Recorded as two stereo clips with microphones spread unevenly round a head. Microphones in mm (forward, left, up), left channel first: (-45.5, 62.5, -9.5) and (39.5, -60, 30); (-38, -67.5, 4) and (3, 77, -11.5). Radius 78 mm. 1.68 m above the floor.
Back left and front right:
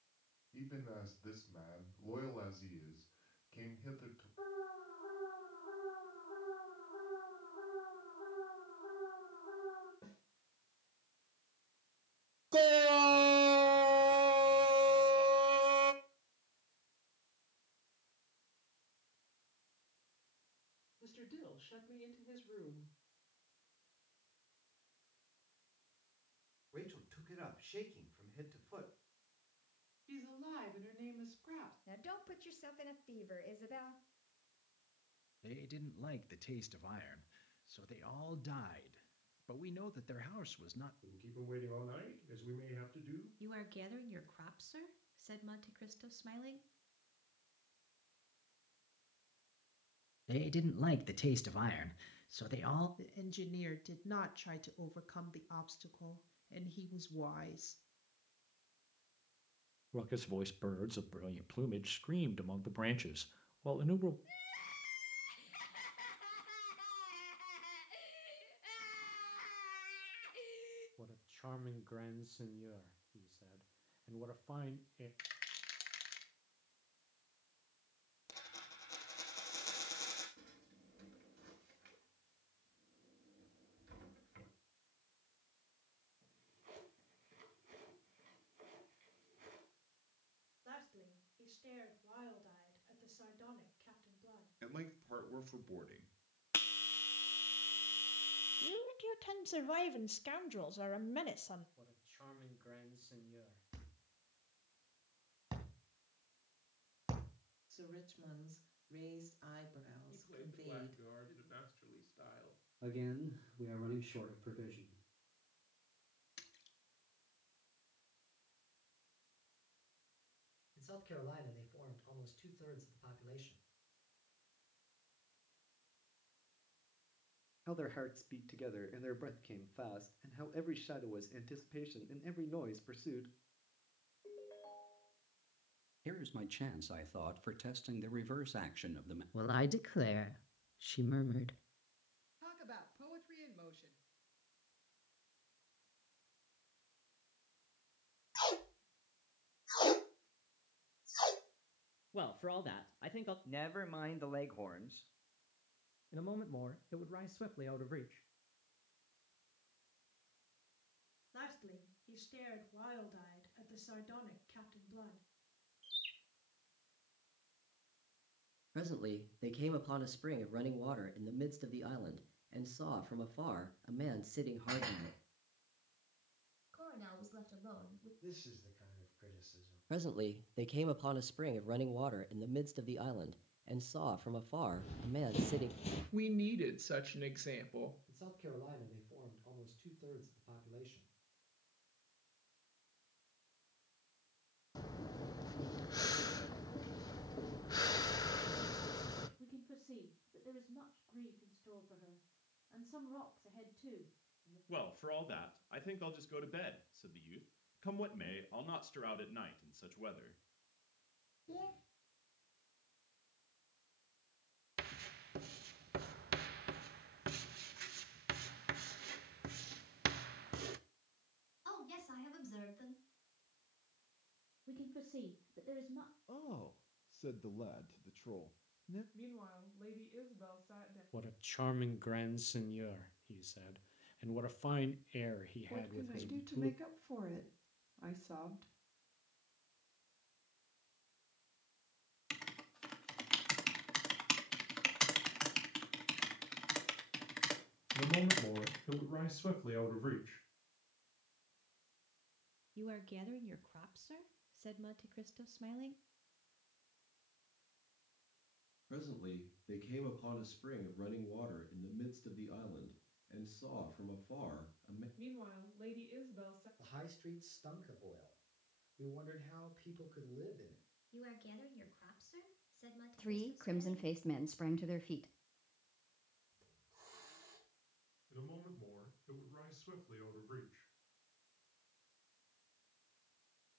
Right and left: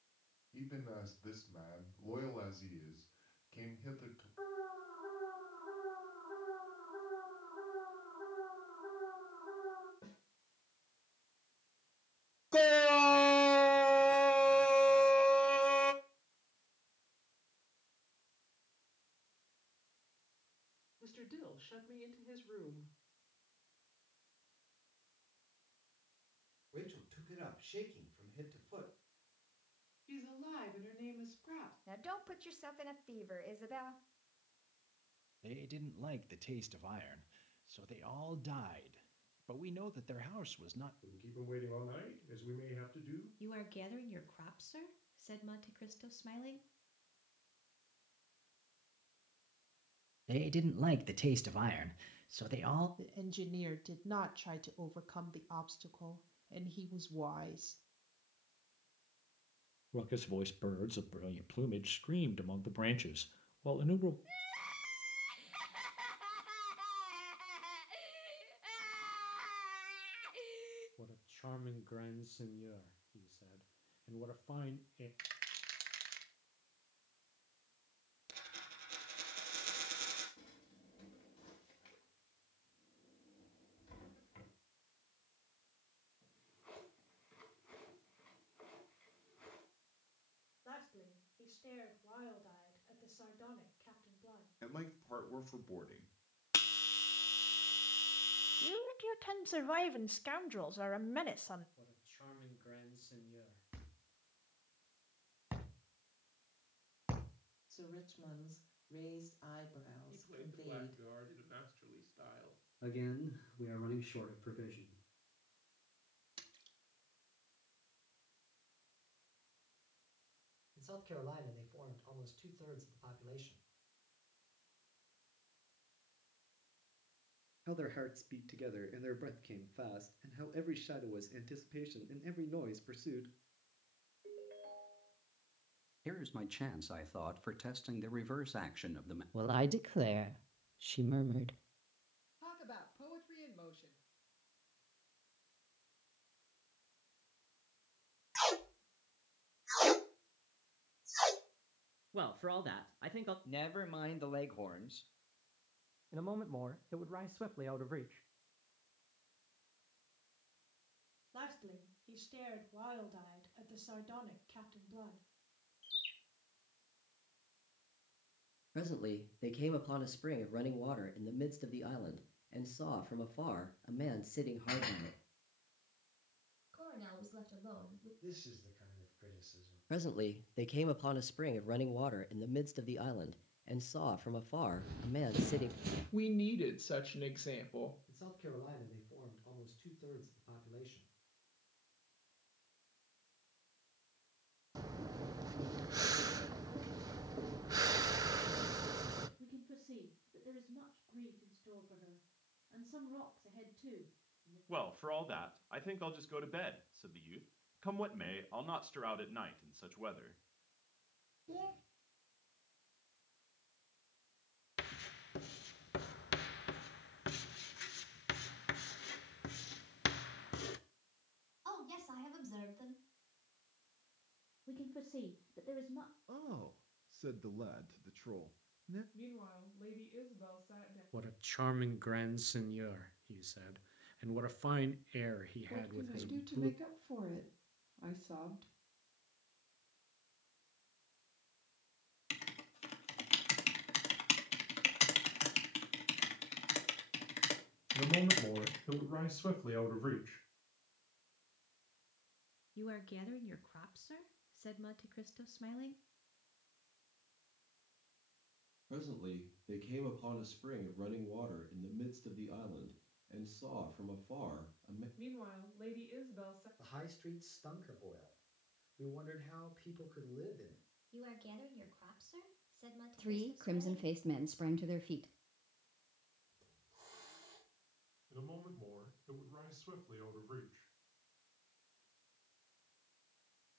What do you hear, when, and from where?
0.5 s a man speaking: 175° right, 6.5 m
4.4 s an alarm: 175° left, 6.5 m
10.0 s a snare drum: 165° right, 4 m
12.5 s a shout: 30° right, 0.8 m
21.0 s a woman speaking: 175° left, 5 m
26.7 s a man speaking: 20° left, 6 m
30.1 s a woman speaking: 70° right, 5 m
31.9 s a woman speaking: 160° left, 1.9 m
35.4 s a man speaking: 120° left, 0.8 m
41.0 s a man speaking: 65° right, 4.5 m
43.4 s a woman speaking: 60° right, 1.8 m
50.3 s a man speaking: 105° left, 0.8 m
53.0 s a woman speaking: 135° left, 1.1 m
59.9 s a man speaking: 140° right, 1.1 m
64.2 s crying: 160° left, 1.5 m
71.0 s a man speaking: 130° right, 0.8 m
75.2 s a rattle: 100° left, 1.2 m
78.3 s a dropped coin: 50° left, 4 m
80.4 s a drawer: 50° right, 6.5 m
86.2 s a drawer: 25° right, 5.5 m
90.7 s a woman speaking: 35° right, 6 m
94.6 s a man speaking: 35° right, 1.9 m
96.5 s a bell: 150° right, 0.7 m
98.6 s a woman speaking: straight behind, 1.0 m
101.8 s a man speaking: 135° right, 4 m
103.7 s a thud: 5° right, 3.5 m
107.7 s a woman speaking: 40° right, 3.5 m
110.1 s a woman speaking: 100° left, 3.5 m
112.8 s a man speaking: 100° right, 3.5 m
116.4 s a splash: 130° left, 1.5 m
120.8 s a man speaking: 140° left, 7.5 m
127.7 s a man speaking: 45° left, 1.8 m
134.2 s a ringtone: 50° left, 3 m
136.1 s a man speaking: 10° right, 1.0 m
139.3 s a woman speaking: 125° left, 0.7 m
142.4 s a woman speaking: 45° right, 2.5 m
148.3 s tape being pulled: 175° left, 0.7 m
152.1 s a man speaking: 85° left, 0.7 m
153.4 s a man speaking: 160° right, 1.1 m
156.1 s a man speaking: 155° left, 0.7 m
161.3 s a woman speaking: 130° left, 3.5 m
165.8 s a bird: 140° right, 3.5 m
168.8 s a man speaking: 70° right, 1.3 m
174.7 s dishes clattering: 120° right, 2.5 m
176.7 s a woman speaking: 10° left, 8 m
178.2 s a man speaking: 10° left, 4.5 m
179.9 s a man speaking: 85° right, 0.6 m
184.7 s running footsteps: 75° left, 3.5 m; by 186.0 s 70° left, 3 m
186.1 s a woman speaking: 50° right, 1.5 m
188.1 s a man speaking: 90° right, 2.5 m
194.8 s breathing: 65° left, 0.5 m
199.4 s a woman speaking: 25° left, 3.5 m
204.7 s a man speaking: 160° left, 1.3 m
211.5 s a child speaking: 95° left, 0.7 m
214.8 s writing: 80° right, 0.5 m
221.7 s a woman speaking: 140° left, 7.5 m
224.7 s a woman speaking: 30° right, 1.9 m
226.3 s a man speaking: 75° left, 0.6 m
229.1 s a woman speaking: 145° right, 2.5 m
231.1 s a man speaking: 80° left, 0.8 m
235.7 s a woman speaking: 15° left, 3 m
242.3 s writing: 150° right, 1.4 m
247.9 s a man speaking: straight behind, 6.5 m
252.8 s a woman speaking: 100° right, 1.0 m
258.9 s a man speaking: 120° left, 2.5 m
265.2 s a woman speaking: 10° right, 6 m
266.8 s a man speaking: 15° right, 5 m
271.1 s a woman speaking: 130° left, 4 m
273.2 s a woman speaking: 25° left, 0.7 m
276.5 s a hiss: 5° left, 8 m
278.3 s a man speaking: 135° left, 7.5 m